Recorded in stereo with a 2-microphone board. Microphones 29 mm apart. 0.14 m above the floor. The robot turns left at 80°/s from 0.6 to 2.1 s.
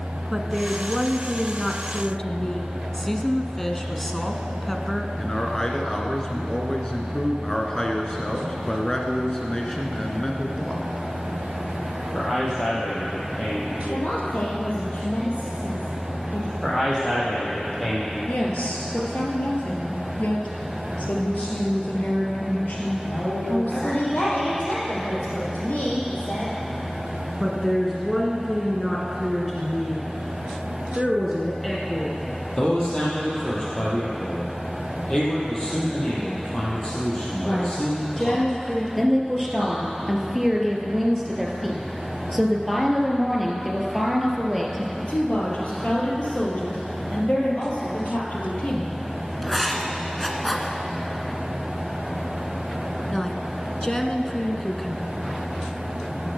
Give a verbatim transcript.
But there's one thing not clear to me. Season the fish with salt, pepper, in our idle hours we always improve our higher selves by ratiocination and mental thought. For I sadly became. Tremate was a tremendous success. For I sadly became. Yes, but found nothing. Yet, said Lucy with an air of conviction. Oh, so you had any temper to me, he said. But there's one thing not clear to me. There was an echo. Though sounded first by the echo, Hayward was soon able to find a solution by seeing. Then they pushed on, and fear gave wings to their feet, so that by another morning they were far enough away to. The two barges crowded the soldiers, and bearing also the captive of the king. Nine. German Prune Kuchen.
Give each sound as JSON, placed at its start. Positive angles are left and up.
{"t": 0.3, "sound": "a woman speaking", "side_deg": -5, "distance_m": 1.1}
{"t": 2.9, "sound": "a woman speaking", "side_deg": 5, "distance_m": 1.1}
{"t": 5.2, "sound": "a man speaking", "side_deg": 20, "distance_m": 1.9}
{"t": 12.1, "sound": "a man speaking", "side_deg": 35, "distance_m": 5.0}
{"t": 13.9, "sound": "a woman speaking", "side_deg": 60, "distance_m": 3.0}
{"t": 16.6, "sound": "a man speaking", "side_deg": 20, "distance_m": 5.0}
{"t": 18.3, "sound": "a woman speaking", "side_deg": 50, "distance_m": 3.0}
{"t": 23.0, "sound": "a woman speaking", "side_deg": 65, "distance_m": 5.5}
{"t": 27.4, "sound": "a woman speaking", "side_deg": 0, "distance_m": 1.8}
{"t": 32.6, "sound": "a man speaking", "side_deg": 30, "distance_m": 4.0}
{"t": 37.5, "sound": "a woman speaking", "side_deg": 20, "distance_m": 2.0}
{"t": 39.0, "sound": "a woman speaking", "side_deg": -15, "distance_m": 2.5}
{"t": 45.0, "sound": "a woman speaking", "side_deg": 45, "distance_m": 4.0}
{"t": 49.4, "sound": "writing", "side_deg": 10, "distance_m": 1.5}
{"t": 53.1, "sound": "a woman speaking", "side_deg": 20, "distance_m": 1.2}